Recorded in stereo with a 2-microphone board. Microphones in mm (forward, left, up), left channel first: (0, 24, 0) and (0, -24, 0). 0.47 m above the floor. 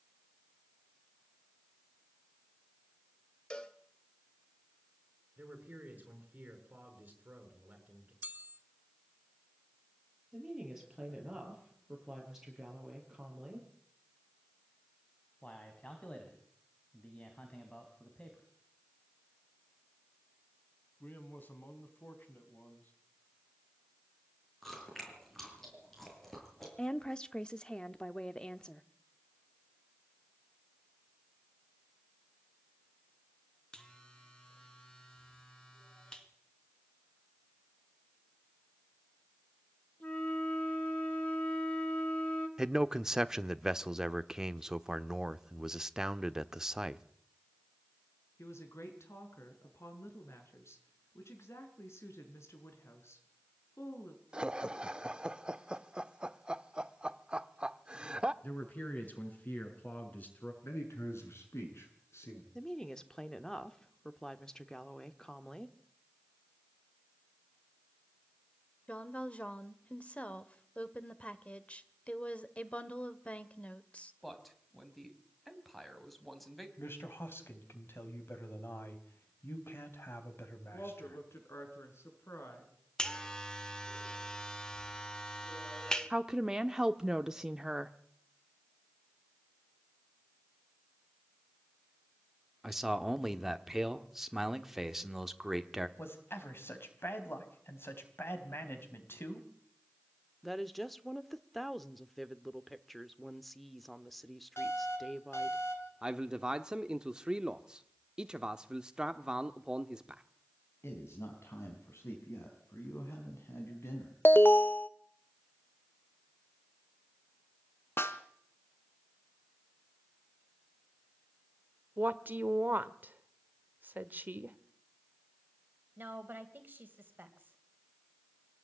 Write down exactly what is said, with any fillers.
There were periods when fear clogged his throat and left him... "The meaning is plain enough," replied Mister Galloway calmly. "Why, I calculated it and began hunting about for the paper." Graham was among the fortunate ones. Anne pressed Grace's hand by way of answer. Had no conception that vessels ever came so far north, and was astounded at the sight. He was a great talker upon little matters, which exactly suited Mister Woodhouse, full of... There were periods when fear clogged his throat. Many turns of speech seemed... "The meaning is plain enough," replied Mister Galloway calmly. Jean Valjean himself opened the package. It was a bundle of banknotes. "But when the Empire was once invaded..." "Mister Hoskin can tell you better than I. You can't have a better master." Walter looked at Arthur in surprise. How could a man help noticing her? I saw only that pale, smiling face and those great dark... Was ever such bad luck, and such bad management too? That is just one of the thousands of vivid little pictures one sees on the city streets day by day. I will divide them into three lots. Each of us will strap one upon his back. It is not time for sleep yet, for you haven't had your dinner. "What do you want?" said she. "No, but I think she suspects."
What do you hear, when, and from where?
3.5 s a cowbell: 20° left (ahead or behind), 1.6 m
5.4 s a man speaking: 35° right (ahead or behind), 7.5 m
8.2 s a chime: 40° right (ahead or behind), 1.1 m
10.3 s a woman speaking: 10° right (ahead or behind), 9.5 m
15.4 s a man speaking: 25° left (ahead or behind), 3.5 m
21.0 s a man speaking: 45° left (ahead or behind), 3.5 m
24.6 s chewing: 5° left (ahead or behind), 8 m
26.8 s a woman speaking: 20° left (ahead or behind), 0.9 m
33.7 s a buzzer: 20° left (ahead or behind), 3 m
40.0 s a flute: 30° left (ahead or behind), 3 m
42.6 s a man speaking: 10° right (ahead or behind), 0.9 m
48.4 s a woman speaking: 75° left (ahead or behind), 4.5 m
54.3 s laughter: 20° right (ahead or behind), 1.0 m
58.4 s a man speaking: 40° left (ahead or behind), 5 m
60.6 s a man speaking: 70° left (ahead or behind), 7 m
62.5 s a woman speaking: 15° left (ahead or behind), 1.4 m
68.9 s a woman speaking: 25° left (ahead or behind), 1.5 m
74.2 s a man speaking: centre (ahead or behind), 3 m
76.8 s a man speaking: 55° left (ahead or behind), 4 m
80.7 s a woman speaking: 70° left (ahead or behind), 6 m
83.0 s a buzzer: 15° left (ahead or behind), 1.8 m
86.1 s a woman speaking: 15° right (ahead or behind), 0.9 m
92.6 s a man speaking: 5° right (ahead or behind), 1.3 m
96.0 s a man speaking: 55° left (ahead or behind), 4 m
100.4 s a woman speaking: centre (ahead or behind), 1.1 m
104.6 s an alarm: 70° left (ahead or behind), 4 m
106.0 s a man speaking: 20° right (ahead or behind), 1.0 m
110.8 s a man speaking: 70° left (ahead or behind), 4 m
114.2 s an alarm: 50° left (ahead or behind), 0.8 m
118.0 s a snare drum: 60° left (ahead or behind), 2 m
122.0 s a woman speaking: 40° right (ahead or behind), 1.3 m
126.0 s a woman speaking: 45° right (ahead or behind), 3 m